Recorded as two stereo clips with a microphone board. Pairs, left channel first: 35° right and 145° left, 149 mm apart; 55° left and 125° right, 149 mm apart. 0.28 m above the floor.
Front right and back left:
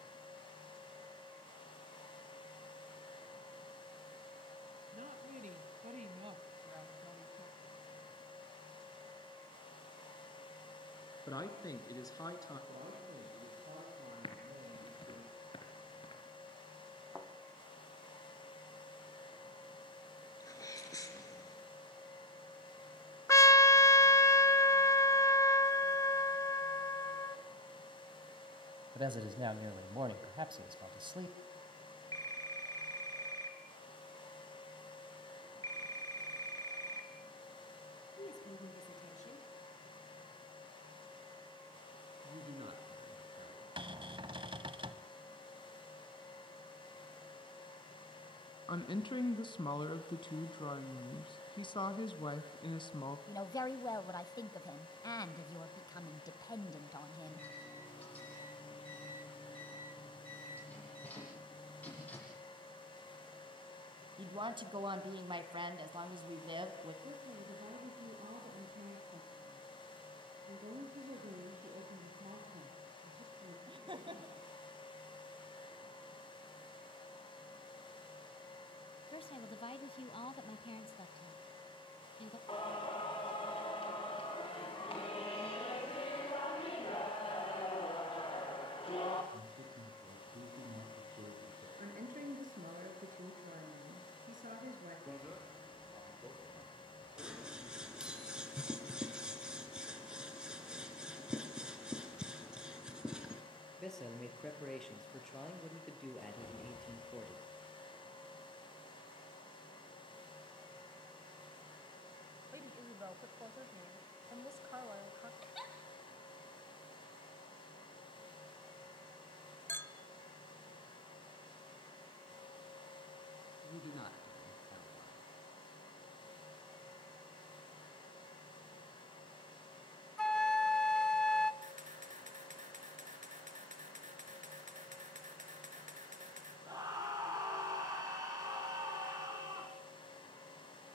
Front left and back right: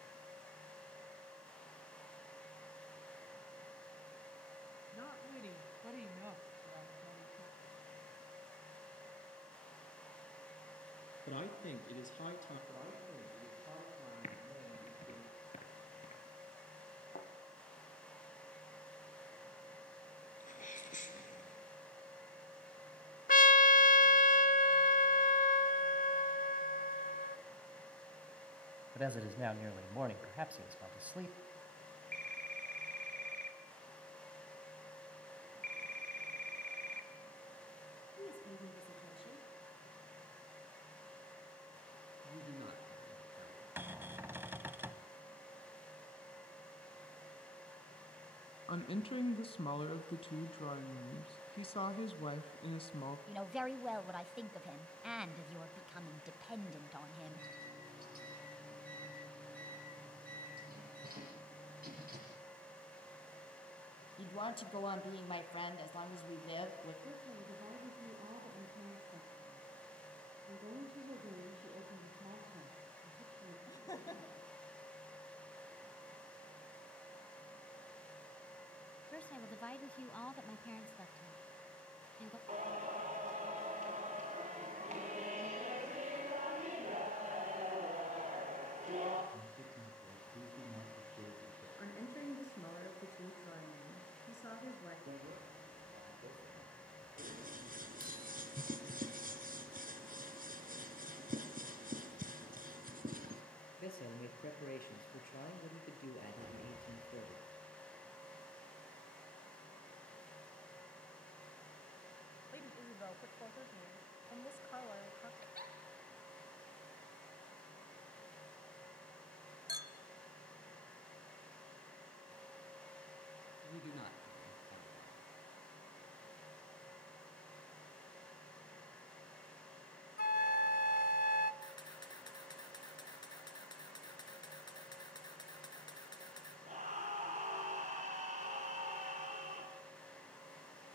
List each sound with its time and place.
4.9 s a woman speaking: 125° left, 3 m; by 7.6 s 105° right, 2 m
11.3 s a man speaking: 30° left, 2.5 m
12.7 s a man speaking: 165° left, 7.5 m
14.2 s typing on a keyboard: 20° left, 2.5 m
17.1 s a thud: 65° left, 3.5 m
20.4 s a sneeze: 30° left, 4.5 m
23.3 s a trumpet: 35° left, 1.0 m
28.9 s a man speaking: 165° left, 1.5 m
32.1 s a phone ringing: 100° right, 2.5 m
38.2 s a woman speaking: straight ahead, 7 m
42.2 s a man speaking: 170° right, 3.5 m
43.8 s a cupboard door: 170° left, 1.0 m
48.7 s a woman speaking: 15° left, 1.5 m
53.3 s a woman speaking: 45° right, 0.9 m
57.2 s a microwave: 115° right, 8.5 m
64.2 s a woman speaking: 100° left, 1.7 m
67.0 s a woman speaking: straight behind, 5.5 m
73.7 s laughter: 110° left, 1.8 m
79.1 s a woman speaking: 20° right, 1.2 m
82.5 s singing: 90° right, 8 m
89.3 s a man speaking: 170° left, 8.5 m
91.8 s a woman speaking: 125° left, 4.5 m
95.1 s a bicycle bell: 130° right, 5.5 m
97.2 s scissors: 130° right, 2.5 m
103.8 s a man speaking: 50° left, 4.5 m
106.4 s an explosion: 85° right, 4 m
112.5 s a woman speaking: 110° left, 1.4 m
115.4 s a giggle: 125° right, 3 m
119.7 s a clink: 95° right, 0.9 m
123.6 s a man speaking: 15° left, 2.5 m
130.2 s a flute: 50° left, 0.6 m
131.6 s a camera shutter: 115° left, 3.5 m
136.7 s a scream: 150° right, 3 m